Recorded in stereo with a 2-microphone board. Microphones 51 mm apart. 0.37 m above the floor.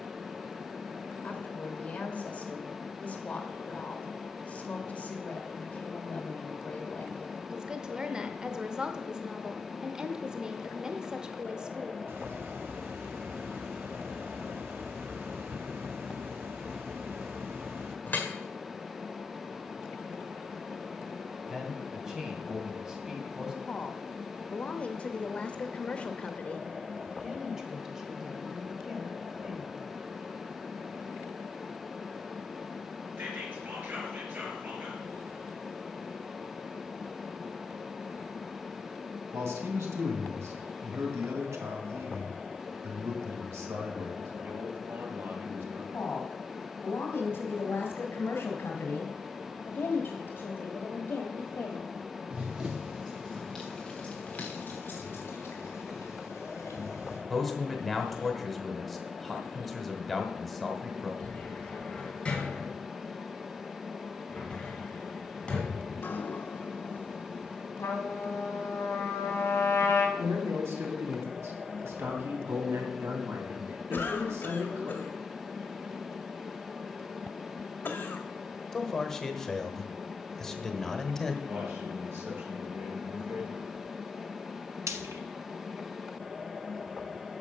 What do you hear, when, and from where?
1.2 s a woman speaking: 30° left (ahead or behind), 1.6 m
7.5 s a woman speaking: 15° right (ahead or behind), 0.9 m
12.1 s a hiss: 50° right (ahead or behind), 1.1 m
18.1 s dripping: 40° left (ahead or behind), 1.6 m
21.5 s a man speaking: 10° right (ahead or behind), 2.5 m
23.7 s a woman speaking: 25° left (ahead or behind), 0.9 m
27.1 s a woman speaking: 10° right (ahead or behind), 1.8 m
33.2 s whispering: 35° right (ahead or behind), 5 m
39.3 s a man speaking: 65° right (ahead or behind), 2.5 m
44.4 s a man speaking: 45° right (ahead or behind), 2 m
45.9 s a woman speaking: 55° left (ahead or behind), 2 m
49.7 s a woman speaking: 50° left (ahead or behind), 1.3 m
52.3 s running footsteps: 25° right (ahead or behind), 2 m; by 57.2 s 80° left, 3 m
57.3 s a man speaking: 5° left (ahead or behind), 1.2 m
61.2 s a cupboard door: 20° left (ahead or behind), 2.5 m
65.9 s dripping: 45° left (ahead or behind), 0.6 m
67.8 s a trumpet: 70° left (ahead or behind), 2.5 m
70.2 s a man speaking: 65° right (ahead or behind), 3 m
73.9 s a cough: 45° left (ahead or behind), 1.6 m
78.7 s a man speaking: 10° left (ahead or behind), 1.0 m
81.5 s a man speaking: 50° right (ahead or behind), 5.5 m
84.9 s frying: 85° right, 1.0 m